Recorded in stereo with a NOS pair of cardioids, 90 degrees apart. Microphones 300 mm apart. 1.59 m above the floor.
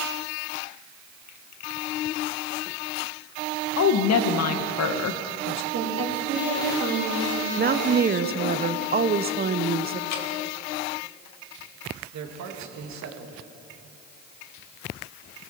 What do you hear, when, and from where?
3.8 s a woman speaking: 60° left, 1.9 m
5.7 s a woman speaking: 55° right, 3.5 m
7.6 s a woman speaking: 30° right, 0.9 m
10.1 s dripping: 65° left, 3 m
12.1 s a man speaking: 65° right, 2.5 m